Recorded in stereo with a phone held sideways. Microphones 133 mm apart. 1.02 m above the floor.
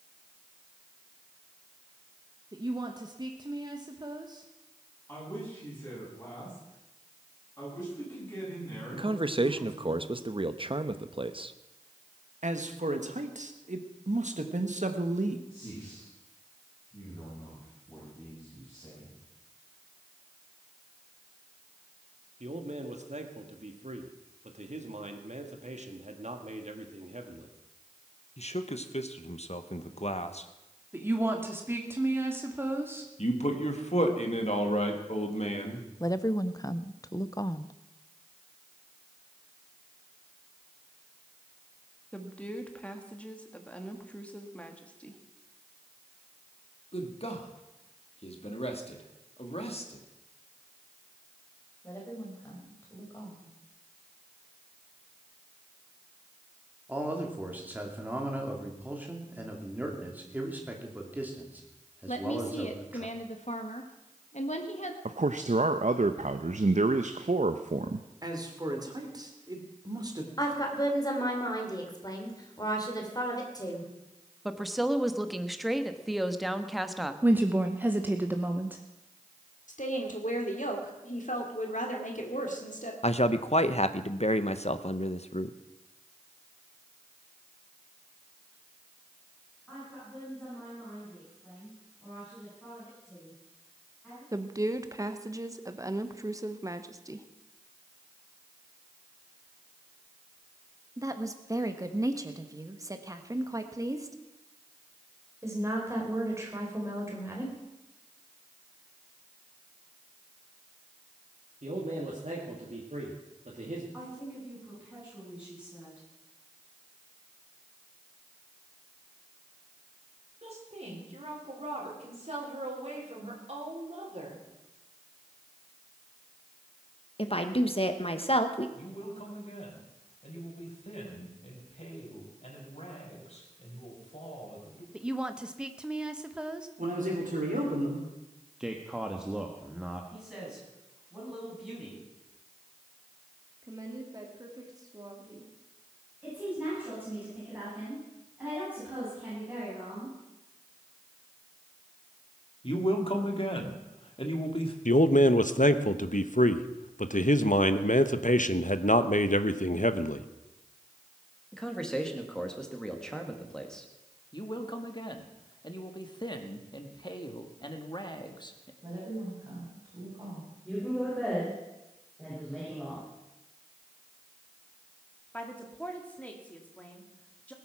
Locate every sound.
2.5 s a woman speaking: 30° right (ahead or behind), 1.1 m
5.1 s a man speaking: 15° left (ahead or behind), 10 m
8.9 s a man speaking: 40° right (ahead or behind), 0.8 m
12.4 s a man speaking: 65° right (ahead or behind), 1.5 m
15.5 s a man speaking: 25° left (ahead or behind), 7.5 m
22.4 s a man speaking: 60° right (ahead or behind), 1.6 m
28.4 s a man speaking: 55° left (ahead or behind), 1.1 m
30.9 s a woman speaking: 15° right (ahead or behind), 2 m
33.2 s a man speaking: 55° left (ahead or behind), 1.9 m
36.0 s a woman speaking: 25° left (ahead or behind), 0.6 m
42.1 s a woman speaking: 10° left (ahead or behind), 1.8 m
46.9 s a man speaking: 50° left (ahead or behind), 2 m
51.8 s a woman speaking: 20° left (ahead or behind), 5.5 m
56.9 s a man speaking: 15° right (ahead or behind), 2.5 m
62.1 s a woman speaking: 60° left (ahead or behind), 1.7 m
65.0 s a man speaking: 65° right (ahead or behind), 0.6 m
68.2 s a man speaking: 30° right (ahead or behind), 2.5 m
70.4 s a woman speaking: 30° left (ahead or behind), 3.5 m
74.5 s a woman speaking: centre (ahead or behind), 1.1 m
77.2 s a woman speaking: 15° right (ahead or behind), 0.9 m
79.7 s a woman speaking: 75° left (ahead or behind), 2.5 m
83.0 s a man speaking: 55° left (ahead or behind), 0.8 m
89.7 s a woman speaking: centre (ahead or behind), 10 m
94.3 s a woman speaking: 25° right (ahead or behind), 1.0 m
101.0 s a woman speaking: 25° right (ahead or behind), 1.3 m
105.4 s a woman speaking: 20° right (ahead or behind), 4 m
111.6 s a man speaking: 60° right (ahead or behind), 2.5 m
113.9 s a woman speaking: 10° right (ahead or behind), 9.5 m
120.4 s a woman speaking: 50° right (ahead or behind), 4 m
127.2 s a woman speaking: 45° left (ahead or behind), 1.2 m
128.8 s a man speaking: 55° left (ahead or behind), 5 m
134.9 s a woman speaking: 5° right (ahead or behind), 1.1 m
136.8 s a man speaking: 85° right, 3 m
138.6 s a man speaking: 5° right (ahead or behind), 1.2 m
140.1 s a man speaking: 5° right (ahead or behind), 8.5 m
143.6 s a woman speaking: 25° right (ahead or behind), 2.5 m
146.2 s a woman speaking: 15° right (ahead or behind), 9.5 m
152.6 s a man speaking: 45° left (ahead or behind), 2.0 m
154.8 s a man speaking: 75° left (ahead or behind), 0.8 m
161.5 s a man speaking: 5° left (ahead or behind), 1.9 m
164.3 s a man speaking: 35° left (ahead or behind), 1.6 m
168.8 s a woman speaking: 25° right (ahead or behind), 6 m
170.7 s a woman speaking: centre (ahead or behind), 5.5 m
175.3 s a woman speaking: 10° left (ahead or behind), 2.5 m